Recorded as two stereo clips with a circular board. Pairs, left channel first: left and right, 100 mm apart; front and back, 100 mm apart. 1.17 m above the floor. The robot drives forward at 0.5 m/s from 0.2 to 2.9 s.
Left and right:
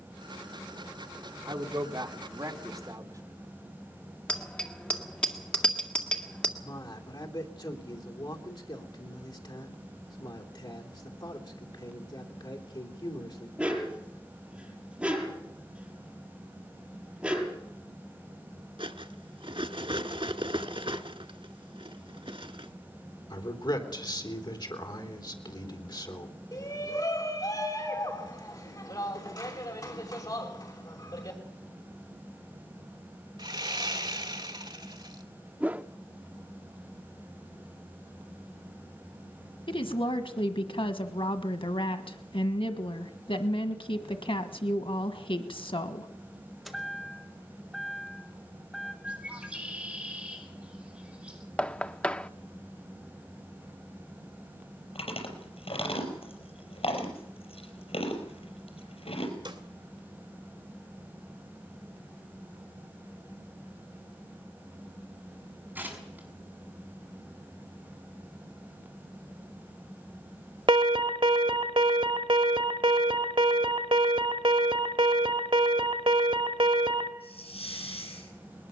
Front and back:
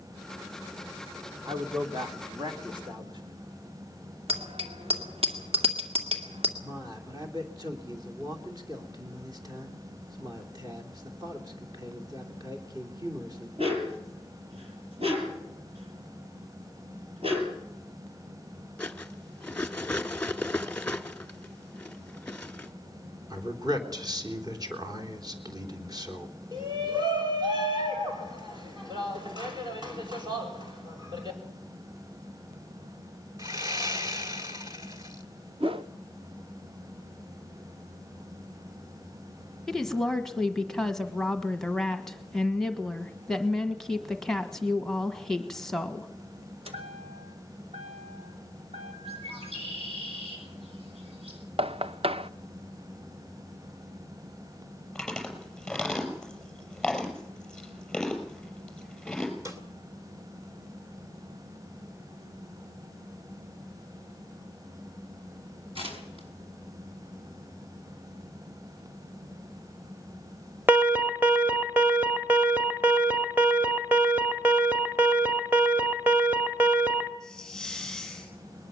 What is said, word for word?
I would go back and wreck the establishment. My, but I bet Chunky is a walking skeleton by this time, smiled Tad as the thought of his companion's appetite came humorously. I regret to see that your eye is bleeding so. It is largely because of Robber the Rat and Nibbler that men keep the cats you all hate so.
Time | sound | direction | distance
1.4 | a man speaking | 130° right | 2.5 m
4.3 | a bicycle bell | 170° left | 2 m
6.6 | a man speaking | 130° left | 3 m
13.6 | a dog barking | 170° right | 6.5 m
18.8 | cutlery clinking | 80° right | 1.2 m
23.3 | a man speaking | 130° left | 3.5 m
26.5 | a shout | 140° left | 6 m
33.4 | sawing | 125° right | 1.8 m
35.6 | a whoosh | 160° right | 0.8 m
39.7 | a woman speaking | 85° left | 1.4 m
46.6 | a chime | straight behind | 3.5 m
49.0 | a bird | 170° right | 8 m
51.6 | knocking | 170° left | 0.5 m
55.0 | chewing | 90° left | 5.5 m
59.5 | a snare drum | 125° right | 2.5 m
65.8 | tearing paper | 160° right | 6 m
70.7 | an alarm | 110° right | 1.7 m
77.2 | a hiss | 85° left | 8 m